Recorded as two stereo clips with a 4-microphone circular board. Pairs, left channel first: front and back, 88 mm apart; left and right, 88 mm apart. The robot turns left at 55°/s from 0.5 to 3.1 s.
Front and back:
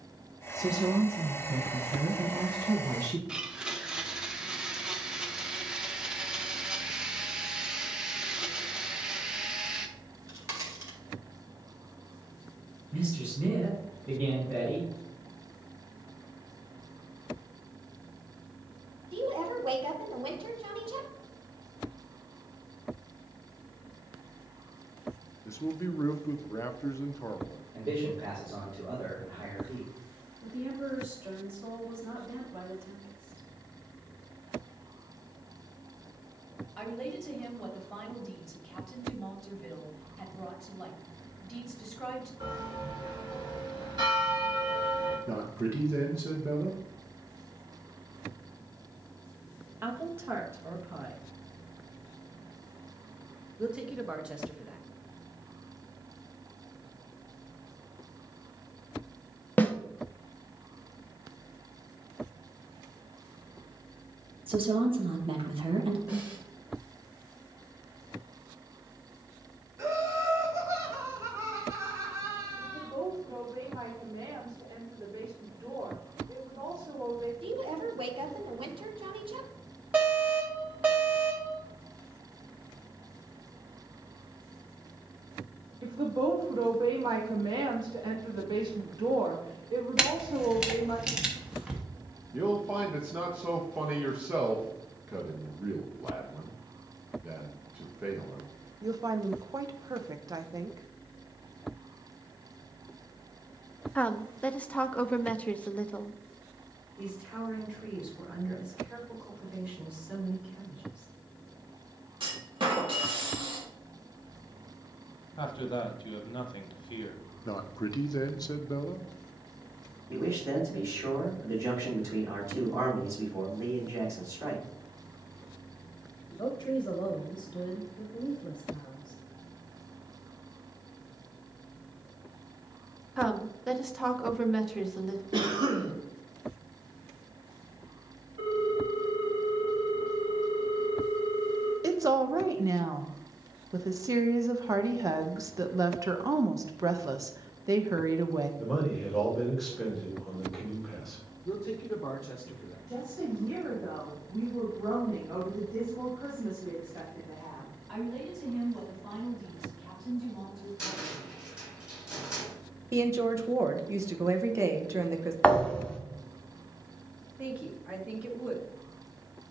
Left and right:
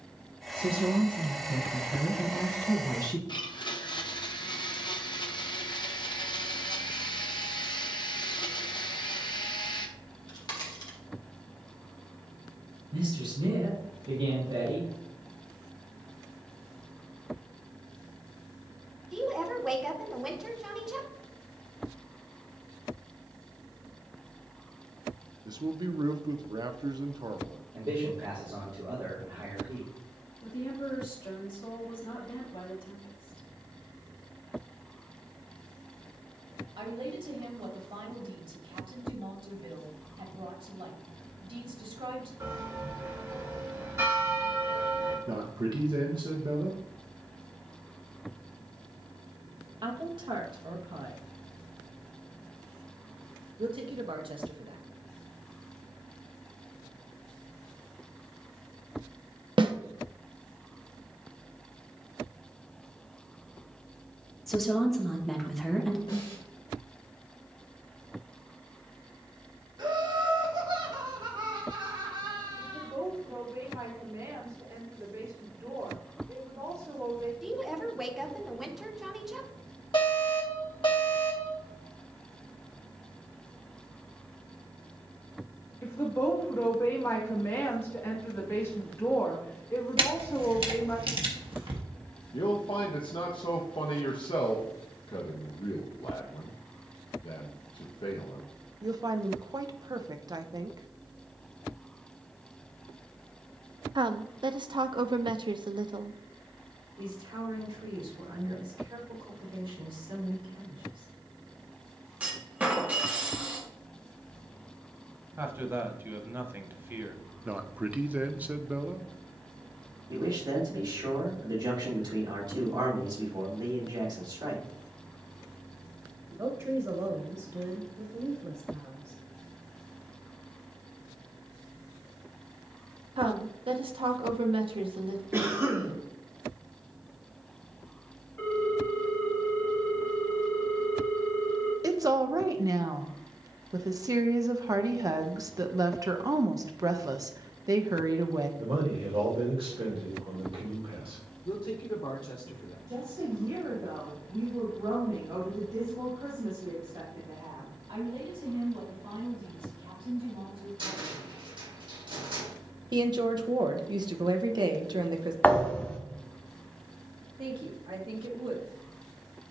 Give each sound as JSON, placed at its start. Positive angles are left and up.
{"t": 0.6, "sound": "a woman speaking", "azimuth_deg": -90, "distance_m": 1.0}
{"t": 3.3, "sound": "a blender", "azimuth_deg": 100, "distance_m": 0.8}
{"t": 10.0, "sound": "a crack", "azimuth_deg": 125, "distance_m": 2.0}
{"t": 12.9, "sound": "a man speaking", "azimuth_deg": -105, "distance_m": 3.5}
{"t": 19.1, "sound": "a woman speaking", "azimuth_deg": -175, "distance_m": 1.5}
{"t": 25.4, "sound": "a man speaking", "azimuth_deg": -55, "distance_m": 0.6}
{"t": 27.7, "sound": "a man speaking", "azimuth_deg": -125, "distance_m": 2.0}
{"t": 30.4, "sound": "a woman speaking", "azimuth_deg": 115, "distance_m": 2.5}
{"t": 36.8, "sound": "a woman speaking", "azimuth_deg": -85, "distance_m": 2.5}
{"t": 42.4, "sound": "a bell", "azimuth_deg": -145, "distance_m": 3.0}
{"t": 45.3, "sound": "a man speaking", "azimuth_deg": -120, "distance_m": 1.1}
{"t": 49.8, "sound": "a woman speaking", "azimuth_deg": -120, "distance_m": 1.5}
{"t": 53.6, "sound": "a man speaking", "azimuth_deg": -100, "distance_m": 0.9}
{"t": 59.6, "sound": "a snare drum", "azimuth_deg": -70, "distance_m": 0.6}
{"t": 64.5, "sound": "a woman speaking", "azimuth_deg": 180, "distance_m": 1.5}
{"t": 66.1, "sound": "a snare drum", "azimuth_deg": 110, "distance_m": 2.5}
{"t": 69.8, "sound": "laughter", "azimuth_deg": -125, "distance_m": 1.4}
{"t": 72.6, "sound": "a woman speaking", "azimuth_deg": -140, "distance_m": 3.5}
{"t": 77.4, "sound": "a woman speaking", "azimuth_deg": -175, "distance_m": 1.2}
{"t": 79.9, "sound": "an alarm", "azimuth_deg": 110, "distance_m": 1.8}
{"t": 85.8, "sound": "a woman speaking", "azimuth_deg": 150, "distance_m": 2.0}
{"t": 90.0, "sound": "a camera shutter", "azimuth_deg": -100, "distance_m": 1.3}
{"t": 92.3, "sound": "a man speaking", "azimuth_deg": 110, "distance_m": 1.0}
{"t": 98.8, "sound": "a woman speaking", "azimuth_deg": -135, "distance_m": 0.6}
{"t": 104.0, "sound": "a woman speaking", "azimuth_deg": -70, "distance_m": 0.6}
{"t": 107.0, "sound": "a woman speaking", "azimuth_deg": -100, "distance_m": 3.5}
{"t": 112.2, "sound": "a clunk", "azimuth_deg": -165, "distance_m": 1.9}
{"t": 115.4, "sound": "a man speaking", "azimuth_deg": -25, "distance_m": 0.9}
{"t": 117.5, "sound": "a man speaking", "azimuth_deg": -20, "distance_m": 0.6}
{"t": 120.1, "sound": "a man speaking", "azimuth_deg": -125, "distance_m": 3.5}
{"t": 126.3, "sound": "a woman speaking", "azimuth_deg": -45, "distance_m": 0.9}
{"t": 133.2, "sound": "a woman speaking", "azimuth_deg": -95, "distance_m": 0.9}
{"t": 135.3, "sound": "a cough", "azimuth_deg": -150, "distance_m": 2.0}
{"t": 138.4, "sound": "a ringtone", "azimuth_deg": 155, "distance_m": 3.0}
{"t": 141.8, "sound": "a woman speaking", "azimuth_deg": -135, "distance_m": 0.6}
{"t": 148.6, "sound": "a man speaking", "azimuth_deg": -85, "distance_m": 1.7}
{"t": 151.4, "sound": "a man speaking", "azimuth_deg": 55, "distance_m": 0.9}
{"t": 152.9, "sound": "a woman speaking", "azimuth_deg": -125, "distance_m": 3.5}
{"t": 157.9, "sound": "a woman speaking", "azimuth_deg": -90, "distance_m": 4.0}
{"t": 160.8, "sound": "a cupboard door", "azimuth_deg": -100, "distance_m": 3.5}
{"t": 162.9, "sound": "a woman speaking", "azimuth_deg": -125, "distance_m": 0.8}
{"t": 165.4, "sound": "a thud", "azimuth_deg": 60, "distance_m": 1.0}
{"t": 167.4, "sound": "a woman speaking", "azimuth_deg": -105, "distance_m": 1.9}